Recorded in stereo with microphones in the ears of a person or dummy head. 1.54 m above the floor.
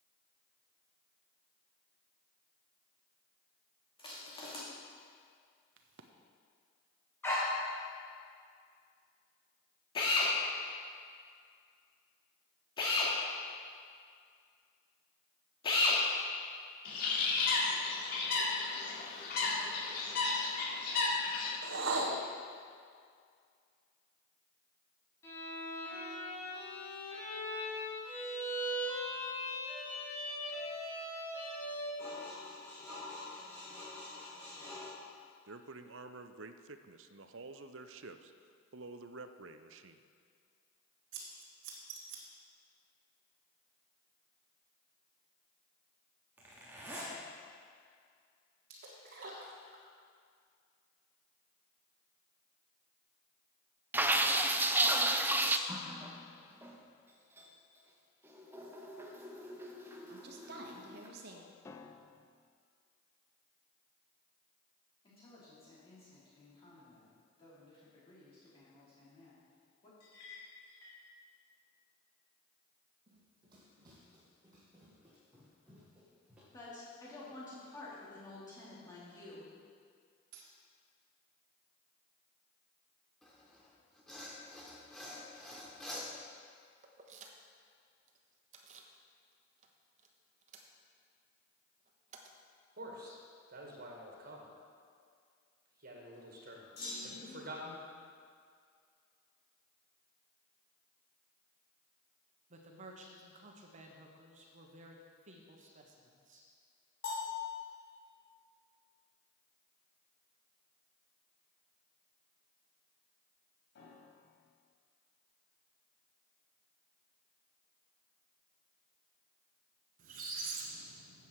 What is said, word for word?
They're putting armor of great thickness in the hulls of their ships below the rep ray machine. But I don't want to part with an old tenant like you. Of course, that is why I have come. He added a little stir. Have you forgotten? But the merchants and contraband hookers were very feeble specimens.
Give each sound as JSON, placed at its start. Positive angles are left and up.
{"t": 4.0, "sound": "crushing", "side_deg": 30, "distance_m": 2.5}
{"t": 5.8, "sound": "a crack", "side_deg": -75, "distance_m": 0.9}
{"t": 7.2, "sound": "a dog barking", "side_deg": 10, "distance_m": 2.0}
{"t": 9.9, "sound": "a drill", "side_deg": 30, "distance_m": 1.9}
{"t": 16.9, "sound": "a bird", "side_deg": 60, "distance_m": 3.0}
{"t": 21.6, "sound": "a whoosh", "side_deg": -75, "distance_m": 1.1}
{"t": 25.2, "sound": "a violin", "side_deg": 20, "distance_m": 3.5}
{"t": 32.0, "sound": "dishes clattering", "side_deg": 15, "distance_m": 5.0}
{"t": 35.5, "sound": "a man speaking", "side_deg": -80, "distance_m": 0.7}
{"t": 41.1, "sound": "scissors", "side_deg": -55, "distance_m": 1.4}
{"t": 46.4, "sound": "a zipper", "side_deg": -10, "distance_m": 1.3}
{"t": 48.7, "sound": "a splash", "side_deg": -50, "distance_m": 1.5}
{"t": 53.9, "sound": "dripping", "side_deg": -10, "distance_m": 0.6}
{"t": 55.7, "sound": "a running tap", "side_deg": -15, "distance_m": 1.1}
{"t": 60.1, "sound": "a woman speaking", "side_deg": -65, "distance_m": 1.7}
{"t": 61.6, "sound": "a piano", "side_deg": 20, "distance_m": 0.7}
{"t": 65.0, "sound": "a man speaking", "side_deg": 30, "distance_m": 4.5}
{"t": 70.0, "sound": "a clink", "side_deg": 60, "distance_m": 3.0}
{"t": 73.1, "sound": "running footsteps", "side_deg": -30, "distance_m": 2.5}
{"t": 76.5, "sound": "a woman speaking", "side_deg": 20, "distance_m": 3.0}
{"t": 80.3, "sound": "a dropped coin", "side_deg": -50, "distance_m": 1.4}
{"t": 83.2, "sound": "sawing", "side_deg": 5, "distance_m": 1.8}
{"t": 86.8, "sound": "keys jangling", "side_deg": -40, "distance_m": 1.1}
{"t": 92.8, "sound": "a man speaking", "side_deg": -55, "distance_m": 2.0}
{"t": 96.8, "sound": "a clunk", "side_deg": 60, "distance_m": 3.5}
{"t": 102.5, "sound": "a man speaking", "side_deg": -45, "distance_m": 1.2}
{"t": 107.0, "sound": "a bell", "side_deg": 75, "distance_m": 3.5}
{"t": 113.8, "sound": "a piano", "side_deg": 70, "distance_m": 3.5}
{"t": 120.0, "sound": "a squeak", "side_deg": -50, "distance_m": 1.0}